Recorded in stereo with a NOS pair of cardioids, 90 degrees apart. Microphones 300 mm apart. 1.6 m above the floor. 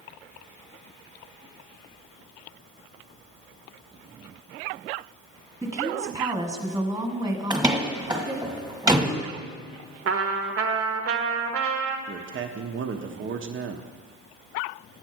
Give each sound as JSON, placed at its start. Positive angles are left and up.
{"t": 5.6, "sound": "a woman speaking", "azimuth_deg": -10, "distance_m": 1.4}
{"t": 7.5, "sound": "a door slam", "azimuth_deg": -15, "distance_m": 1.4}
{"t": 10.1, "sound": "a trumpet", "azimuth_deg": -50, "distance_m": 0.8}
{"t": 12.1, "sound": "a man speaking", "azimuth_deg": -45, "distance_m": 0.7}